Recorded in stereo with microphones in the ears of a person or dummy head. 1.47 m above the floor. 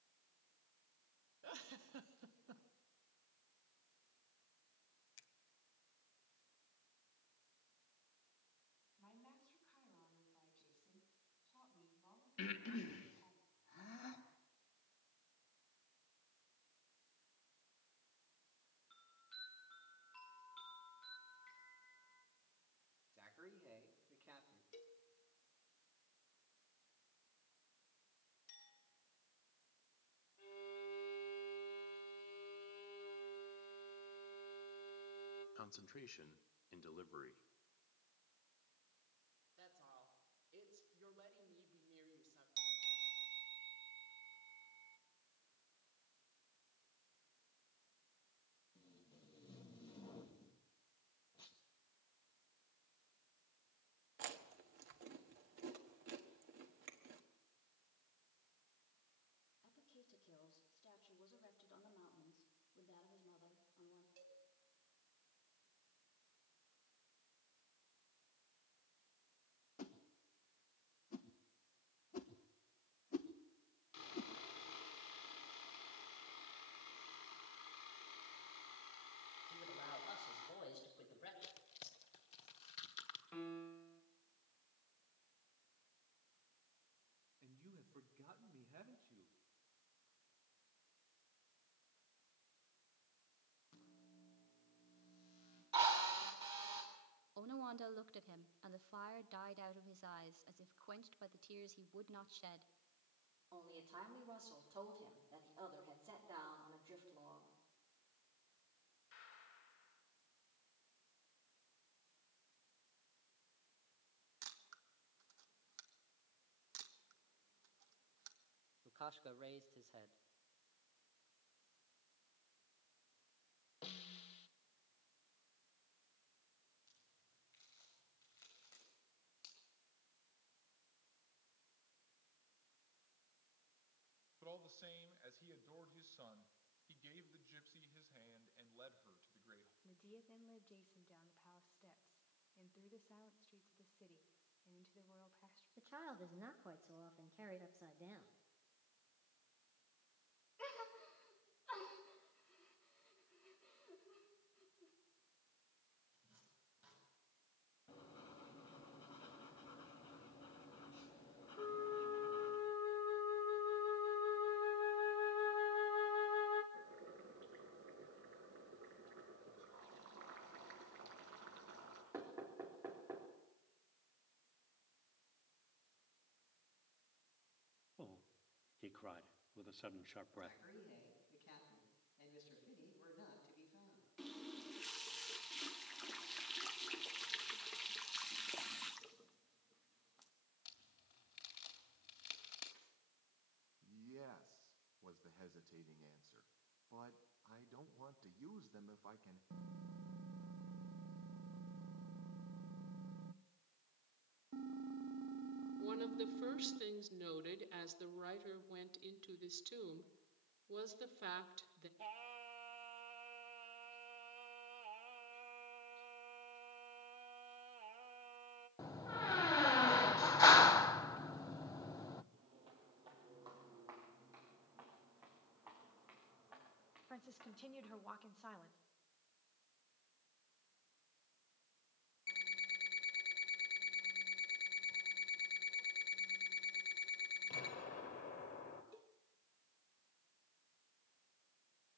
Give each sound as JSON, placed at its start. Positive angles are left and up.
{"t": 1.4, "sound": "a giggle", "side_deg": -75, "distance_m": 1.2}
{"t": 5.2, "sound": "a finger snap", "side_deg": 75, "distance_m": 0.8}
{"t": 9.0, "sound": "a woman speaking", "side_deg": 10, "distance_m": 9.5}
{"t": 12.4, "sound": "breathing", "side_deg": 75, "distance_m": 3.0}
{"t": 18.9, "sound": "a chime", "side_deg": 5, "distance_m": 9.5}
{"t": 23.1, "sound": "a man speaking", "side_deg": -10, "distance_m": 3.5}
{"t": 24.7, "sound": "a cowbell", "side_deg": 40, "distance_m": 1.4}
{"t": 28.5, "sound": "a clink", "side_deg": 75, "distance_m": 9.0}
{"t": 30.4, "sound": "a violin", "side_deg": 50, "distance_m": 2.5}
{"t": 35.5, "sound": "a man speaking", "side_deg": 55, "distance_m": 1.0}
{"t": 39.6, "sound": "a woman speaking", "side_deg": -60, "distance_m": 4.0}
{"t": 42.6, "sound": "a bell", "side_deg": -25, "distance_m": 0.8}
{"t": 48.8, "sound": "tape being pulled", "side_deg": 30, "distance_m": 1.4}
{"t": 54.2, "sound": "chewing", "side_deg": -50, "distance_m": 1.1}
{"t": 59.6, "sound": "a woman speaking", "side_deg": 70, "distance_m": 3.0}
{"t": 64.2, "sound": "a cowbell", "side_deg": -70, "distance_m": 3.0}
{"t": 69.8, "sound": "a whoosh", "side_deg": 45, "distance_m": 1.1}
{"t": 73.9, "sound": "sawing", "side_deg": 75, "distance_m": 5.0}
{"t": 79.5, "sound": "a man speaking", "side_deg": 55, "distance_m": 8.0}
{"t": 81.4, "sound": "tearing paper", "side_deg": 35, "distance_m": 1.3}
{"t": 83.3, "sound": "a piano", "side_deg": 10, "distance_m": 1.6}
{"t": 87.4, "sound": "a man speaking", "side_deg": -45, "distance_m": 1.7}
{"t": 93.7, "sound": "a microwave", "side_deg": 45, "distance_m": 9.0}
{"t": 95.7, "sound": "a drill", "side_deg": -25, "distance_m": 3.5}
{"t": 97.4, "sound": "a woman speaking", "side_deg": -85, "distance_m": 0.8}
{"t": 103.5, "sound": "a woman speaking", "side_deg": -25, "distance_m": 4.0}
{"t": 109.1, "sound": "a gunshot", "side_deg": 80, "distance_m": 4.0}
{"t": 114.4, "sound": "a camera shutter", "side_deg": -70, "distance_m": 1.1}
{"t": 118.8, "sound": "a man speaking", "side_deg": -30, "distance_m": 0.8}
{"t": 123.8, "sound": "a snare drum", "side_deg": 35, "distance_m": 0.9}
{"t": 126.9, "sound": "a crack", "side_deg": 25, "distance_m": 7.5}
{"t": 129.4, "sound": "a finger snap", "side_deg": 85, "distance_m": 5.0}
{"t": 134.4, "sound": "a man speaking", "side_deg": -15, "distance_m": 1.4}
{"t": 139.8, "sound": "a woman speaking", "side_deg": 10, "distance_m": 2.0}
{"t": 145.8, "sound": "a woman speaking", "side_deg": -10, "distance_m": 1.3}
{"t": 150.6, "sound": "a gasp", "side_deg": 10, "distance_m": 3.5}
{"t": 156.1, "sound": "a cupboard door", "side_deg": -10, "distance_m": 9.0}
{"t": 157.9, "sound": "writing", "side_deg": 30, "distance_m": 3.0}
{"t": 161.6, "sound": "a flute", "side_deg": 25, "distance_m": 1.5}
{"t": 166.7, "sound": "boiling", "side_deg": -60, "distance_m": 5.5}
{"t": 172.1, "sound": "knocking", "side_deg": -15, "distance_m": 3.5}
{"t": 178.0, "sound": "a man speaking", "side_deg": 0, "distance_m": 1.0}
{"t": 180.4, "sound": "a man speaking", "side_deg": 65, "distance_m": 9.5}
{"t": 184.2, "sound": "a running tap", "side_deg": 0, "distance_m": 0.8}
{"t": 190.7, "sound": "a crack", "side_deg": 55, "distance_m": 2.0}
{"t": 193.8, "sound": "a man speaking", "side_deg": -65, "distance_m": 0.9}
{"t": 199.5, "sound": "typing on a keyboard", "side_deg": -65, "distance_m": 0.7}
{"t": 205.8, "sound": "a woman speaking", "side_deg": -55, "distance_m": 1.8}
{"t": 212.0, "sound": "singing", "side_deg": -35, "distance_m": 0.8}
{"t": 218.8, "sound": "a door slam", "side_deg": 15, "distance_m": 0.5}
{"t": 222.3, "sound": "footsteps", "side_deg": -40, "distance_m": 3.0}
{"t": 227.1, "sound": "a woman speaking", "side_deg": 0, "distance_m": 1.7}
{"t": 232.3, "sound": "an alarm clock", "side_deg": 25, "distance_m": 0.7}
{"t": 237.5, "sound": "an explosion", "side_deg": 40, "distance_m": 1.7}
{"t": 238.9, "sound": "a cowbell", "side_deg": -20, "distance_m": 1.3}